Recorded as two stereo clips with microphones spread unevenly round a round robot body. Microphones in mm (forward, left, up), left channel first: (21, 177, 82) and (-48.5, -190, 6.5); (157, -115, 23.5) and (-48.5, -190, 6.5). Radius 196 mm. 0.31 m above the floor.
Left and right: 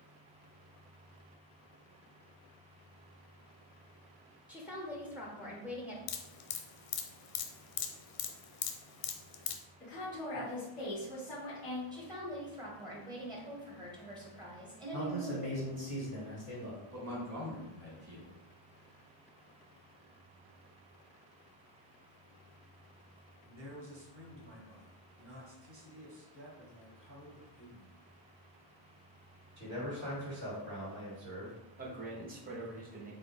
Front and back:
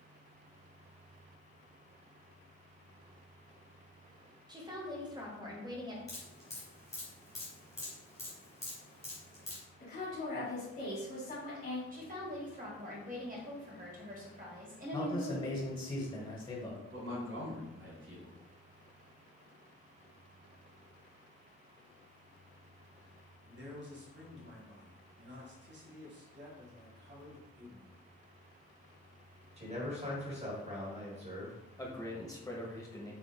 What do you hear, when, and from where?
4.5 s a woman speaking: 150° right, 1.0 m
6.1 s dripping: 100° left, 0.7 m
9.8 s a woman speaking: 5° right, 2.5 m
11.9 s a woman speaking: 160° right, 1.6 m
14.9 s a man speaking: 45° right, 1.7 m
16.9 s a man speaking: 150° right, 2 m
23.4 s a man speaking: 140° right, 1.6 m
29.6 s a man speaking: 110° right, 2.5 m
31.8 s a man speaking: 55° right, 1.2 m